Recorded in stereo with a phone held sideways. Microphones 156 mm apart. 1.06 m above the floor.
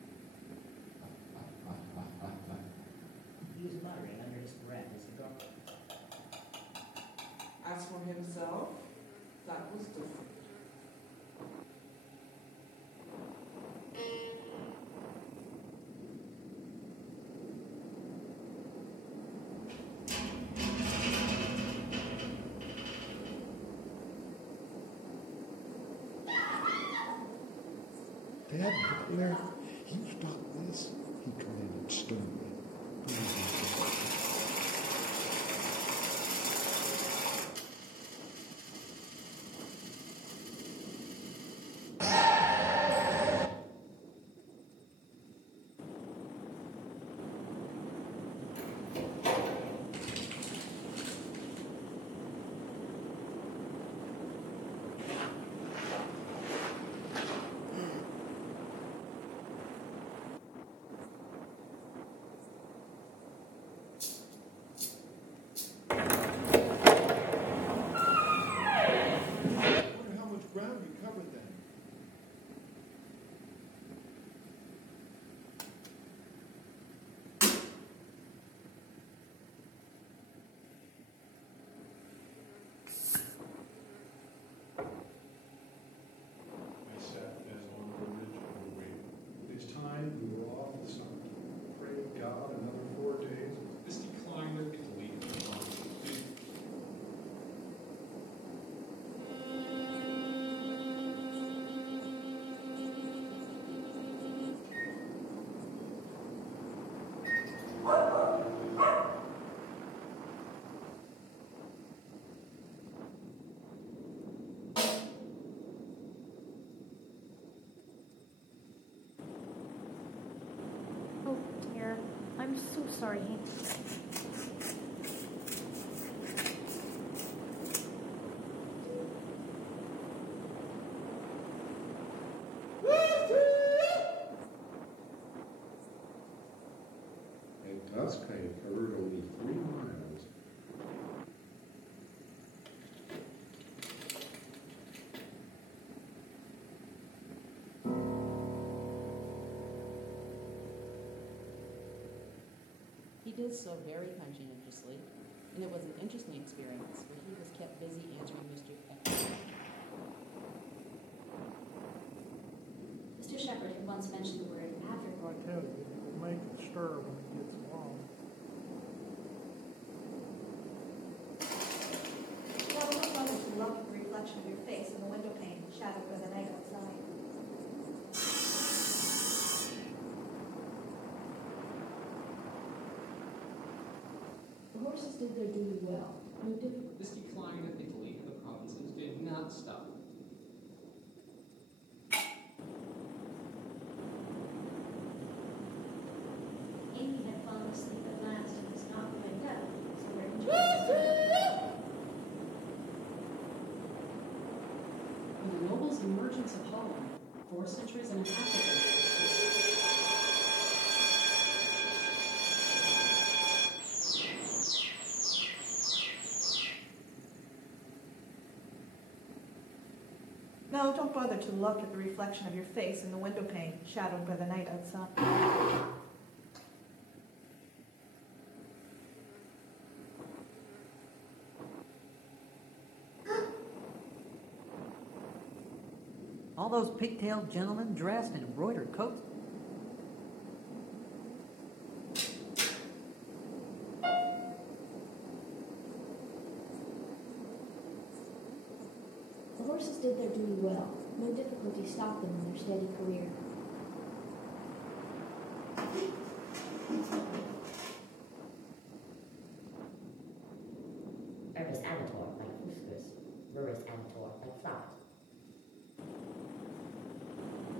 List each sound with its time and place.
1.0 s laughter: 25° right (ahead or behind), 3.5 m; by 3.5 s 50° right (ahead or behind), 2.5 m
3.6 s a man speaking: 65° left (ahead or behind), 1.1 m
5.4 s cutlery clinking: 40° left (ahead or behind), 3 m
7.6 s a woman speaking: 25° left (ahead or behind), 3.5 m
13.9 s a violin: 60° left (ahead or behind), 0.6 m
19.5 s a rattle: 60° right (ahead or behind), 1.3 m
26.3 s a scream: 25° left (ahead or behind), 4 m
28.5 s a man speaking: 55° left (ahead or behind), 0.7 m
33.1 s boiling: 65° left (ahead or behind), 1.1 m
37.5 s a dropped coin: 70° right (ahead or behind), 1.5 m
42.0 s a shout: 15° right (ahead or behind), 0.7 m
48.5 s a door slam: 50° left (ahead or behind), 3 m
49.9 s crumpling: 55° right (ahead or behind), 2.5 m
55.0 s footsteps: 35° left (ahead or behind), 4 m; by 57.6 s 10° right (ahead or behind), 2.5 m
57.7 s a gasp: 60° right (ahead or behind), 0.5 m
64.0 s a dropped coin: 45° left (ahead or behind), 1.6 m
65.9 s a door slam: 15° right (ahead or behind), 0.5 m
69.9 s a man speaking: 55° right (ahead or behind), 1.4 m
75.6 s crumpling: 25° left (ahead or behind), 0.7 m
77.4 s breaking glass: 20° right (ahead or behind), 3.5 m
82.9 s a whoosh: 20° right (ahead or behind), 0.5 m
84.8 s knocking: 35° right (ahead or behind), 1.2 m
86.9 s a man speaking: 75° left (ahead or behind), 3 m
89.4 s a man speaking: 80° left, 2.5 m
93.8 s a man speaking: 80° left, 3.5 m
95.2 s crumpling: 30° right (ahead or behind), 2.0 m
99.2 s a violin: 30° right (ahead or behind), 0.5 m
104.6 s a microwave: 25° right (ahead or behind), 4 m
107.8 s a shout: 30° right (ahead or behind), 2 m
114.8 s a snare drum: 30° left (ahead or behind), 2.5 m
121.2 s a woman speaking: 10° left (ahead or behind), 0.6 m
123.5 s scissors: 15° left (ahead or behind), 0.5 m
128.8 s a cowbell: 5° left (ahead or behind), 4 m
132.8 s a scream: 25° left (ahead or behind), 0.8 m
137.6 s a man speaking: 85° left, 1.4 m
142.7 s keys jangling: centre (ahead or behind), 1.5 m
147.8 s a piano: 45° left (ahead or behind), 2.5 m
153.2 s a woman speaking: 35° right (ahead or behind), 0.8 m
159.1 s a gunshot: 55° left (ahead or behind), 0.6 m
163.2 s a woman speaking: 30° left (ahead or behind), 3 m
165.2 s a man speaking: 15° right (ahead or behind), 0.7 m
171.4 s a bird: 65° left (ahead or behind), 0.8 m
172.7 s a woman speaking: 5° right (ahead or behind), 3.5 m
178.1 s sawing: 15° right (ahead or behind), 0.9 m
184.7 s a woman speaking: 55° right (ahead or behind), 1.4 m
187.0 s a man speaking: 35° left (ahead or behind), 2 m
192.1 s breaking glass: 10° left (ahead or behind), 1.6 m
196.9 s a woman speaking: 30° left (ahead or behind), 3 m
200.4 s a scream: 30° right (ahead or behind), 0.8 m
205.4 s a woman speaking: 45° left (ahead or behind), 1.6 m
208.2 s a bell: 45° right (ahead or behind), 1.1 m
213.8 s an alarm: 30° left (ahead or behind), 2 m
220.7 s a woman speaking: 10° right (ahead or behind), 1.2 m
225.2 s a sliding door: 65° left (ahead or behind), 1.5 m
226.6 s tapping: 5° left (ahead or behind), 3.5 m
233.2 s a gasp: centre (ahead or behind), 4 m
236.6 s a man speaking: 15° right (ahead or behind), 0.6 m
242.2 s a camera shutter: 45° left (ahead or behind), 3.5 m
244.0 s a piano: 10° right (ahead or behind), 4 m
249.6 s a woman speaking: 50° left (ahead or behind), 0.8 m
255.8 s a squeak: 20° right (ahead or behind), 1.3 m
261.6 s a woman speaking: 65° left (ahead or behind), 2.5 m